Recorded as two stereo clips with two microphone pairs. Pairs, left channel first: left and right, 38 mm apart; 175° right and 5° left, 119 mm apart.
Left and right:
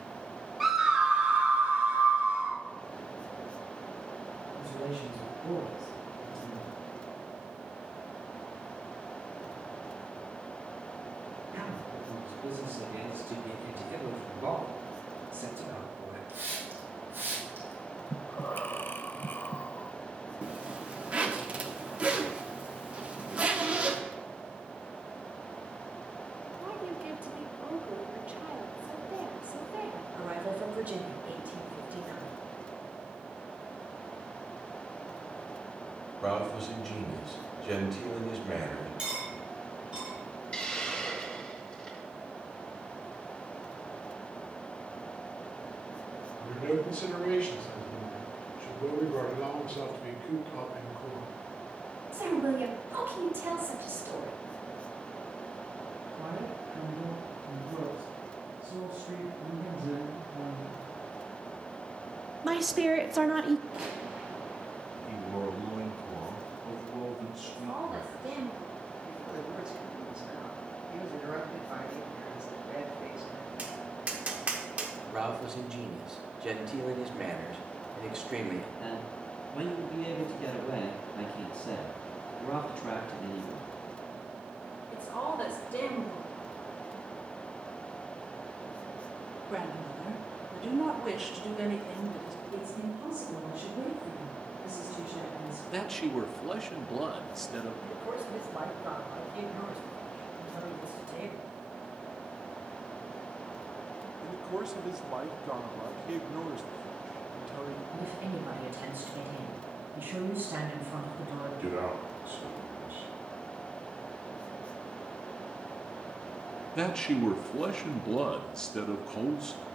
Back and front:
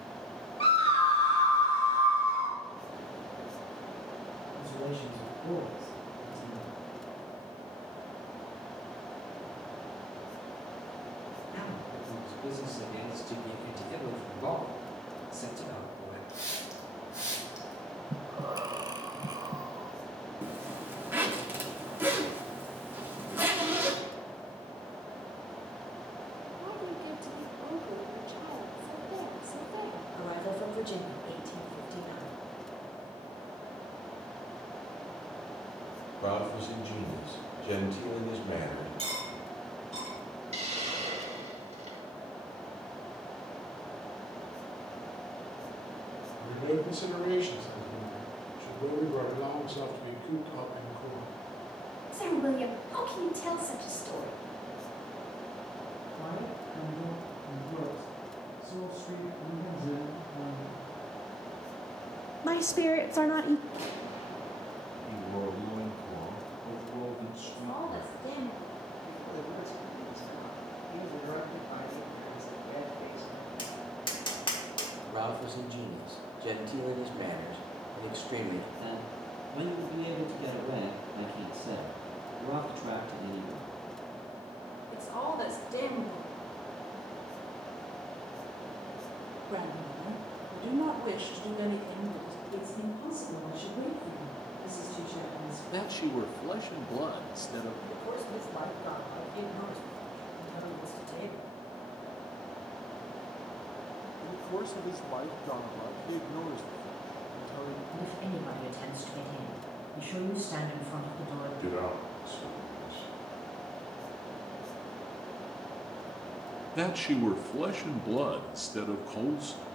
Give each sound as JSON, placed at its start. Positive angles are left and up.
{"t": 0.6, "sound": "a scream", "azimuth_deg": 180, "distance_m": 1.2}
{"t": 4.6, "sound": "a man speaking", "azimuth_deg": -160, "distance_m": 4.5}
{"t": 11.5, "sound": "a man speaking", "azimuth_deg": -110, "distance_m": 5.0}
{"t": 16.3, "sound": "a hiss", "azimuth_deg": -110, "distance_m": 3.5}
{"t": 18.1, "sound": "breathing", "azimuth_deg": 65, "distance_m": 0.6}
{"t": 20.4, "sound": "a zipper", "azimuth_deg": -55, "distance_m": 1.2}
{"t": 26.6, "sound": "a woman speaking", "azimuth_deg": -40, "distance_m": 1.3}
{"t": 30.1, "sound": "a woman speaking", "azimuth_deg": -130, "distance_m": 1.9}
{"t": 36.2, "sound": "a man speaking", "azimuth_deg": 170, "distance_m": 3.5}
{"t": 39.0, "sound": "cutlery clinking", "azimuth_deg": -155, "distance_m": 5.5}
{"t": 40.5, "sound": "a hiss", "azimuth_deg": 25, "distance_m": 3.0}
{"t": 46.4, "sound": "a man speaking", "azimuth_deg": 150, "distance_m": 5.0}
{"t": 52.1, "sound": "a woman speaking", "azimuth_deg": -95, "distance_m": 4.0}
{"t": 56.2, "sound": "a woman speaking", "azimuth_deg": -120, "distance_m": 4.0}
{"t": 62.4, "sound": "a woman speaking", "azimuth_deg": 180, "distance_m": 0.6}
{"t": 63.7, "sound": "a gunshot", "azimuth_deg": -150, "distance_m": 4.5}
{"t": 65.0, "sound": "a man speaking", "azimuth_deg": 175, "distance_m": 5.5}
{"t": 67.5, "sound": "a woman speaking", "azimuth_deg": -135, "distance_m": 1.2}
{"t": 69.0, "sound": "a man speaking", "azimuth_deg": -155, "distance_m": 3.0}
{"t": 73.6, "sound": "tapping", "azimuth_deg": -135, "distance_m": 1.6}
{"t": 75.1, "sound": "a man speaking", "azimuth_deg": -20, "distance_m": 1.6}
{"t": 78.8, "sound": "a man speaking", "azimuth_deg": 40, "distance_m": 3.0}
{"t": 84.9, "sound": "a woman speaking", "azimuth_deg": 130, "distance_m": 3.0}
{"t": 89.5, "sound": "a woman speaking", "azimuth_deg": 10, "distance_m": 1.2}
{"t": 92.5, "sound": "a woman speaking", "azimuth_deg": -145, "distance_m": 5.5}
{"t": 95.7, "sound": "a man speaking", "azimuth_deg": 165, "distance_m": 0.8}
{"t": 97.8, "sound": "a man speaking", "azimuth_deg": -140, "distance_m": 2.5}
{"t": 104.2, "sound": "a man speaking", "azimuth_deg": -155, "distance_m": 0.8}
{"t": 107.9, "sound": "a woman speaking", "azimuth_deg": -100, "distance_m": 3.0}
{"t": 111.6, "sound": "a man speaking", "azimuth_deg": -115, "distance_m": 4.0}
{"t": 116.8, "sound": "a man speaking", "azimuth_deg": 95, "distance_m": 0.7}